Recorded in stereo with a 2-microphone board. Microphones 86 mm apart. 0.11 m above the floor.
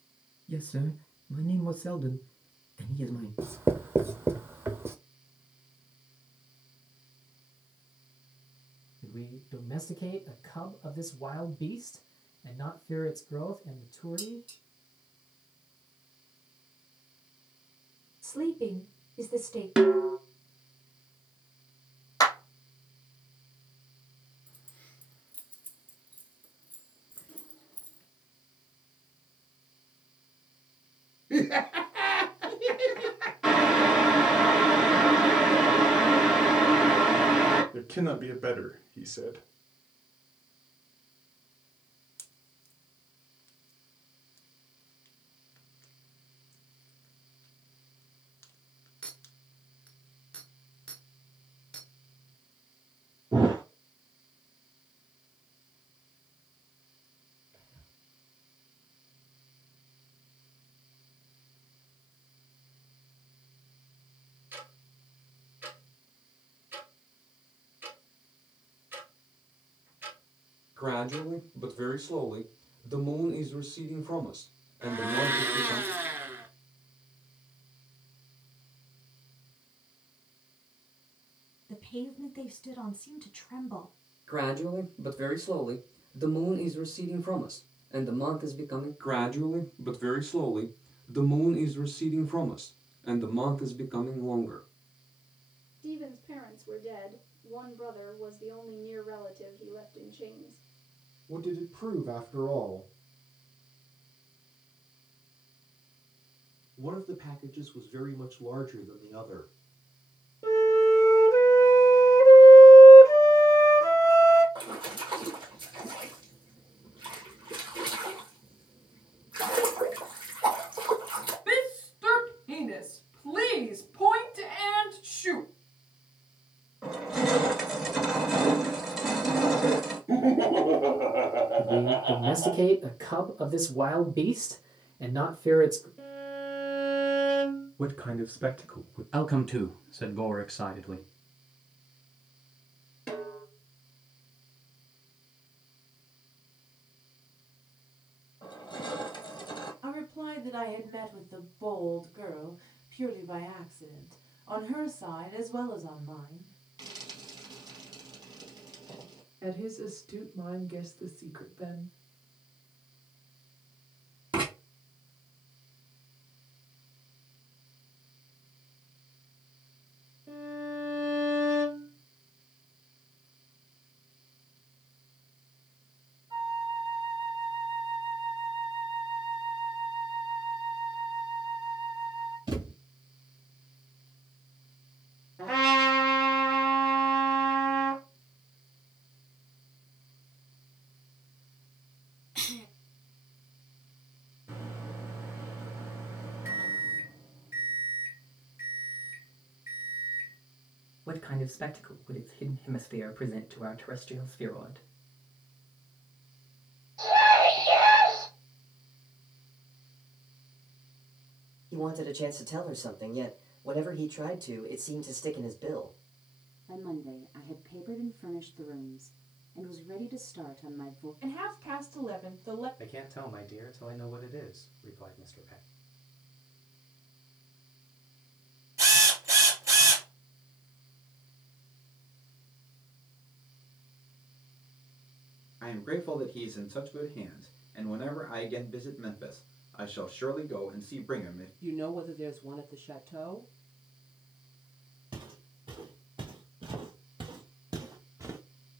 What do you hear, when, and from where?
0.5 s a man speaking: 15° left (ahead or behind), 1.2 m
3.4 s writing: 30° right (ahead or behind), 0.6 m
9.0 s a man speaking: 50° left (ahead or behind), 1.6 m
14.2 s dishes clattering: 70° right (ahead or behind), 2.5 m
18.2 s a woman speaking: 35° right (ahead or behind), 1.6 m
19.8 s a snare drum: 10° right (ahead or behind), 0.5 m
22.2 s a clap: 45° left (ahead or behind), 1.5 m
24.5 s keys jangling: 15° left (ahead or behind), 0.8 m
31.3 s laughter: 10° right (ahead or behind), 1.5 m
33.4 s boiling: 5° right (ahead or behind), 1.2 m
37.7 s a man speaking: 30° right (ahead or behind), 1.6 m
42.2 s a pop: 30° left (ahead or behind), 0.8 m
49.0 s a clink: 10° left (ahead or behind), 0.8 m
53.3 s a thud: 60° right (ahead or behind), 1.4 m
57.5 s whispering: 30° right (ahead or behind), 2 m
64.5 s ticking: 25° right (ahead or behind), 1.2 m
70.8 s a man speaking: 60° right (ahead or behind), 3 m
74.8 s a blender: 25° right (ahead or behind), 0.6 m
81.7 s a woman speaking: 10° left (ahead or behind), 1.4 m
84.3 s a man speaking: 50° right (ahead or behind), 2.5 m
89.0 s a man speaking: centre (ahead or behind), 1.8 m
95.8 s a woman speaking: 50° right (ahead or behind), 2 m
101.3 s a man speaking: 35° right (ahead or behind), 2 m
106.8 s a man speaking: 45° right (ahead or behind), 2 m
110.4 s a flute: 40° left (ahead or behind), 0.9 m
114.5 s a splash: 70° right (ahead or behind), 1.8 m
121.5 s a shout: 10° right (ahead or behind), 1.3 m
126.8 s crushing: centre (ahead or behind), 1.8 m
130.1 s laughter: 40° right (ahead or behind), 2.5 m
131.6 s a man speaking: 50° right (ahead or behind), 2 m
136.0 s a violin: centre (ahead or behind), 1.4 m
137.8 s a man speaking: 20° right (ahead or behind), 1.1 m
139.1 s a man speaking: 5° right (ahead or behind), 1.2 m
143.1 s a snare drum: 10° left (ahead or behind), 1.7 m
148.4 s crushing: 65° left (ahead or behind), 1.3 m
149.8 s a woman speaking: 50° right (ahead or behind), 3 m
156.8 s frying: 50° right (ahead or behind), 2.5 m
159.4 s a woman speaking: 45° right (ahead or behind), 2 m
164.3 s writing: 75° right (ahead or behind), 2 m
170.3 s a violin: 30° right (ahead or behind), 2 m
176.3 s a flute: 70° right (ahead or behind), 2.5 m
182.5 s a thud: 65° right (ahead or behind), 2.0 m
185.4 s a trumpet: centre (ahead or behind), 1.9 m
192.3 s a cough: 5° left (ahead or behind), 1.5 m
194.5 s a microwave: 35° right (ahead or behind), 1.4 m
201.1 s a man speaking: 15° left (ahead or behind), 1.5 m
207.0 s a scream: 55° right (ahead or behind), 1.9 m
211.7 s a man speaking: 60° right (ahead or behind), 2.5 m
216.7 s a woman speaking: 45° right (ahead or behind), 2.5 m
221.2 s a woman speaking: 45° right (ahead or behind), 1.9 m
222.8 s a man speaking: 30° left (ahead or behind), 1.8 m
228.8 s a drill: 40° right (ahead or behind), 2.5 m
235.6 s a man speaking: 15° left (ahead or behind), 1.1 m
241.6 s a woman speaking: 30° right (ahead or behind), 1.9 m
245.1 s footsteps: 70° right (ahead or behind), 1.8 m; by 248.4 s 35° right (ahead or behind), 1.1 m